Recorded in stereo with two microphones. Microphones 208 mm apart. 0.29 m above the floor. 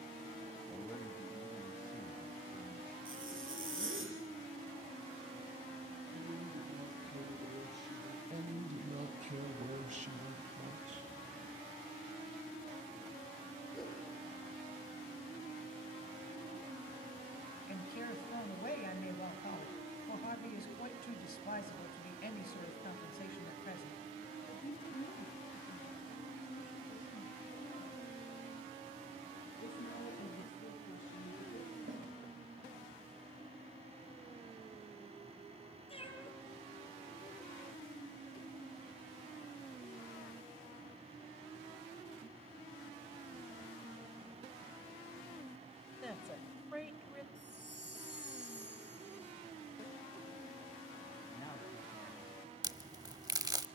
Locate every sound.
0.7 s a man speaking: 5° left (ahead or behind), 1.2 m; by 3.0 s 50° left (ahead or behind), 4 m
3.0 s a zipper: 75° right (ahead or behind), 5 m
6.1 s a woman speaking: 60° right (ahead or behind), 3.5 m
8.3 s a woman speaking: 35° right (ahead or behind), 1.4 m
13.7 s a whoosh: centre (ahead or behind), 5.5 m
17.7 s a woman speaking: 50° left (ahead or behind), 2.0 m
24.4 s a woman speaking: 40° left (ahead or behind), 3.5 m
29.6 s a woman speaking: 70° left (ahead or behind), 3 m
31.9 s a snare drum: 65° right (ahead or behind), 7 m
35.9 s a cat meowing: 30° left (ahead or behind), 3 m
46.0 s a woman speaking: centre (ahead or behind), 1.0 m
47.4 s a chime: 60° right (ahead or behind), 3.5 m
51.3 s a man speaking: 20° left (ahead or behind), 2 m
52.6 s a crack: 20° right (ahead or behind), 0.6 m